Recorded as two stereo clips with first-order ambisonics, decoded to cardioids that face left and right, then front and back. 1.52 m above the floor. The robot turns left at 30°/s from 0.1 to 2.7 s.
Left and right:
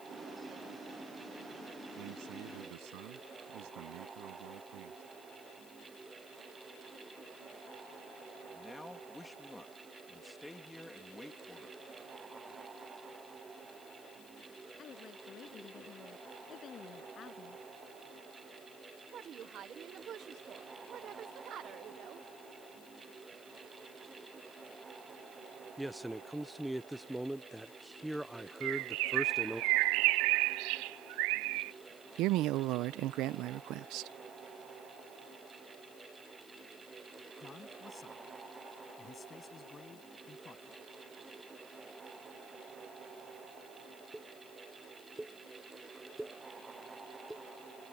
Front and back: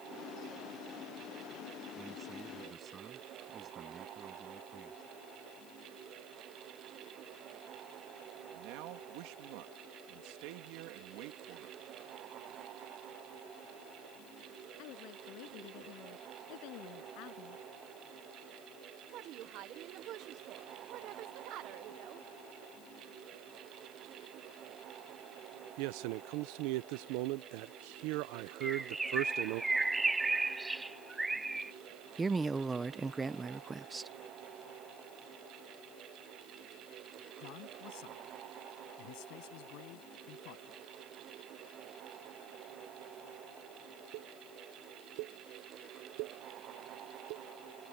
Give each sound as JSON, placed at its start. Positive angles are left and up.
{"t": 2.0, "sound": "a man speaking", "azimuth_deg": -90}
{"t": 8.5, "sound": "a man speaking", "azimuth_deg": 175}
{"t": 14.8, "sound": "a woman speaking", "azimuth_deg": 30}
{"t": 19.1, "sound": "a woman speaking", "azimuth_deg": -145}
{"t": 25.8, "sound": "a man speaking", "azimuth_deg": -175}
{"t": 28.6, "sound": "a bird", "azimuth_deg": -100}
{"t": 32.2, "sound": "a man speaking", "azimuth_deg": -105}
{"t": 37.4, "sound": "a man speaking", "azimuth_deg": 20}
{"t": 44.1, "sound": "a pop", "azimuth_deg": -175}